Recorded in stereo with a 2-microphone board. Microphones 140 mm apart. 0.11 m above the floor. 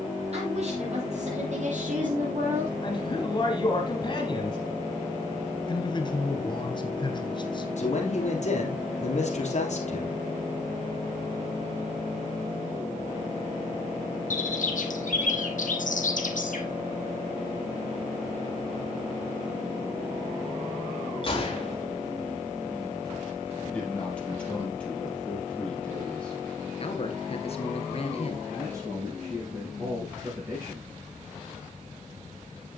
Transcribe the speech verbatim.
I wish there wasn't such a thing as shoes in the world. And who are your companions? Individual rods and interests. So when he went in, the mistress asked him, did not return to her for three days. Albert at this moment ran in. At this moment she is in full trepidation.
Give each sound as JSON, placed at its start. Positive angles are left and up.
{"t": 0.3, "sound": "a woman speaking", "side_deg": -50, "distance_m": 4.0}
{"t": 2.8, "sound": "a man speaking", "side_deg": 30, "distance_m": 4.0}
{"t": 5.7, "sound": "a man speaking", "side_deg": 35, "distance_m": 1.3}
{"t": 7.8, "sound": "a man speaking", "side_deg": 55, "distance_m": 3.0}
{"t": 14.3, "sound": "a bird", "side_deg": 65, "distance_m": 1.5}
{"t": 21.2, "sound": "a gunshot", "side_deg": 35, "distance_m": 3.0}
{"t": 23.6, "sound": "a man speaking", "side_deg": 10, "distance_m": 4.0}
{"t": 26.8, "sound": "a man speaking", "side_deg": 45, "distance_m": 1.5}
{"t": 28.5, "sound": "a man speaking", "side_deg": -25, "distance_m": 5.5}